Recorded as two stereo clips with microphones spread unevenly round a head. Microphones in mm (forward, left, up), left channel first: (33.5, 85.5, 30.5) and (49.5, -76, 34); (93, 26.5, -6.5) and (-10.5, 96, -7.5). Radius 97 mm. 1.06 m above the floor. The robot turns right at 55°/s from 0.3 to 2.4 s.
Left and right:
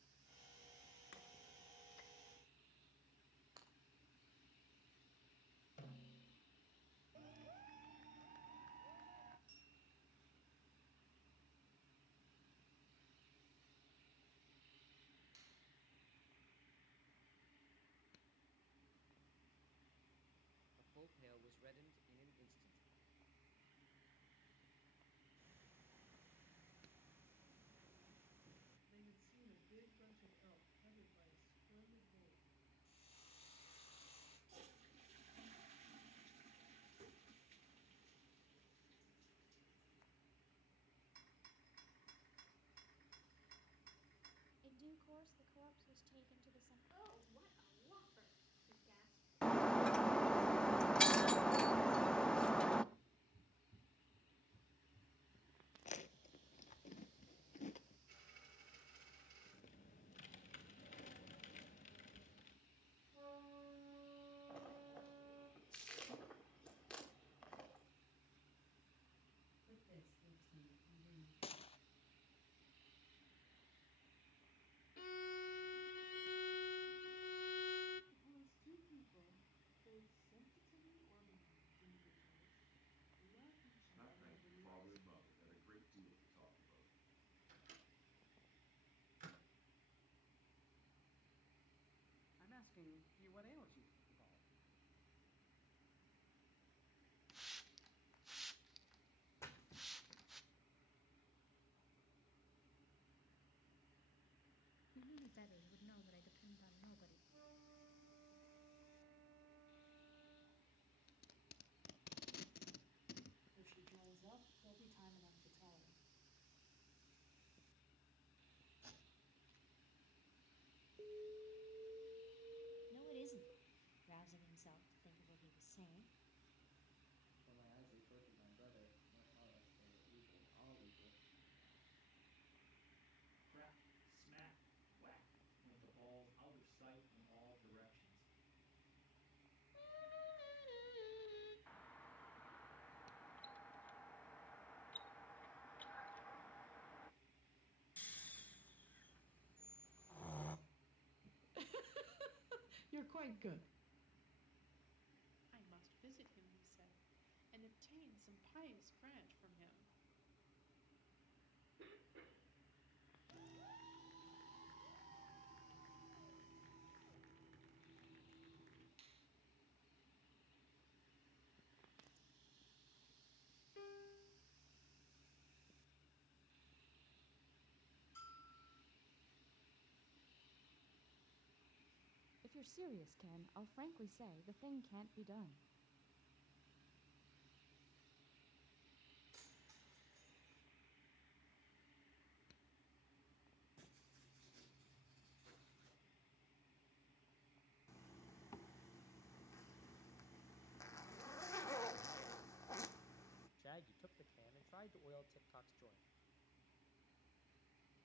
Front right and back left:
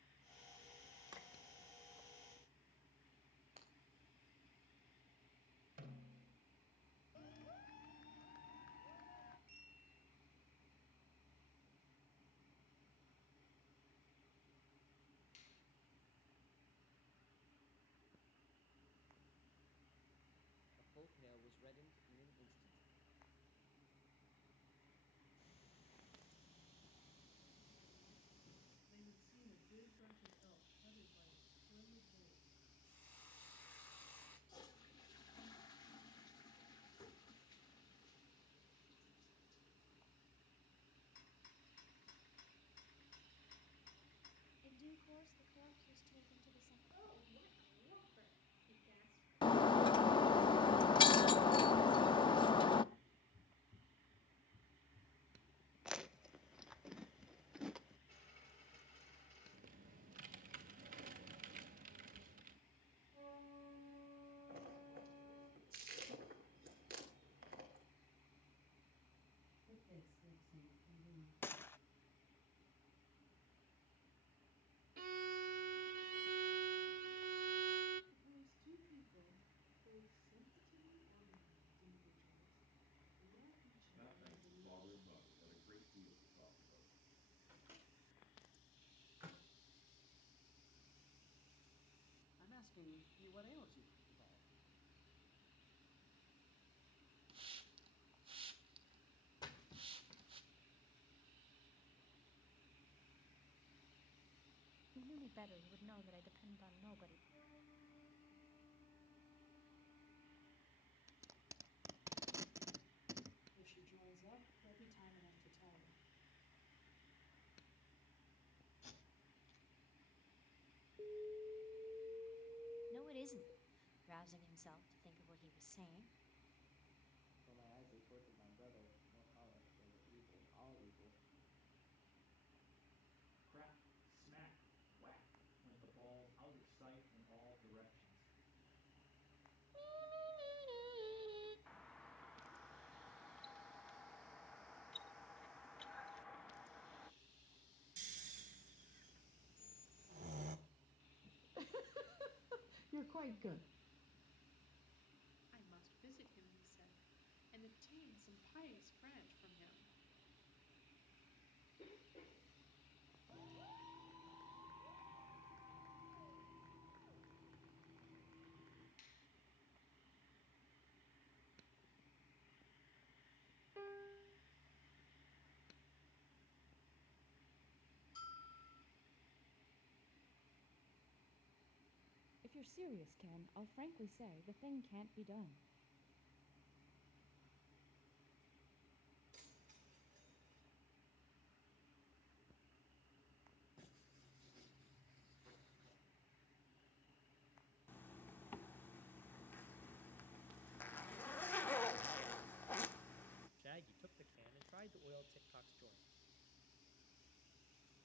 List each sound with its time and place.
1.1 s chopping: 90° left, 3 m; by 1.2 s 95° left, 3 m
3.6 s breaking glass: 155° right, 2.5 m
5.8 s a snare drum: 150° left, 3 m
7.2 s a clap: 45° right, 1.5 m
9.5 s a clink: 150° right, 7.5 m
15.3 s a finger snap: 15° right, 3 m
20.8 s a man speaking: 80° right, 1.1 m
25.4 s ticking: 10° right, 1.2 m
28.9 s a woman speaking: 55° right, 5.5 m
32.9 s frying: 40° left, 4.5 m
34.5 s a toilet flushing: 75° right, 0.8 m
41.1 s a rattle: 55° right, 3 m
44.6 s a woman speaking: 25° right, 1.9 m
46.9 s a woman speaking: 170° right, 5.5 m
49.4 s breaking glass: 10° left, 0.7 m
52.9 s footsteps: 150° right, 7.5 m; by 55.5 s 140° right, 8.5 m
55.9 s chewing: 65° left, 0.8 m
58.1 s a dropped coin: 135° right, 8.5 m
59.5 s typing on a keyboard: 150° left, 0.8 m
63.1 s a flute: 155° right, 4 m
64.5 s a splash: straight behind, 3 m
69.7 s a woman speaking: 140° right, 8 m
71.4 s a gunshot: 40° left, 0.7 m
75.0 s a violin: 145° left, 0.6 m
78.1 s a woman speaking: 175° left, 4 m
84.0 s a man speaking: 165° right, 9.5 m
87.5 s a microwave: 135° right, 3.5 m
92.4 s a man speaking: 15° left, 2.5 m
97.3 s a hiss: 175° right, 1.1 m
99.4 s a splash: 20° left, 4 m
105.0 s a woman speaking: 75° left, 1.3 m
107.3 s a flute: 105° right, 1.9 m
111.1 s tape being pulled: 85° left, 0.8 m
113.5 s a woman speaking: 10° right, 8 m
118.8 s tape being pulled: 10° right, 7 m
121.0 s an alarm: 145° right, 1.7 m
122.9 s a woman speaking: 50° left, 1.7 m
127.4 s a man speaking: 125° right, 2.5 m
133.5 s a man speaking: 140° right, 10 m
139.7 s singing: 100° left, 1.7 m
141.7 s a doorbell: 40° left, 0.8 m
148.0 s snoring: 175° left, 0.9 m
149.6 s a squeak: 10° left, 3 m
151.2 s a giggle: 145° right, 1.2 m
155.5 s a woman speaking: 40° right, 2 m
161.8 s a cough: 100° right, 3.5 m
163.3 s a clap: 140° right, 2.5 m
169.0 s a finger snap: 30° right, 1.2 m
173.8 s a piano: 75° left, 1.8 m
178.2 s a bell: 20° left, 8 m
182.4 s a woman speaking: 155° right, 0.5 m
189.3 s keys jangling: 160° right, 3 m
193.8 s writing: 145° right, 9 m
197.9 s a zipper: 30° left, 0.7 m
203.6 s a man speaking: 165° left, 0.6 m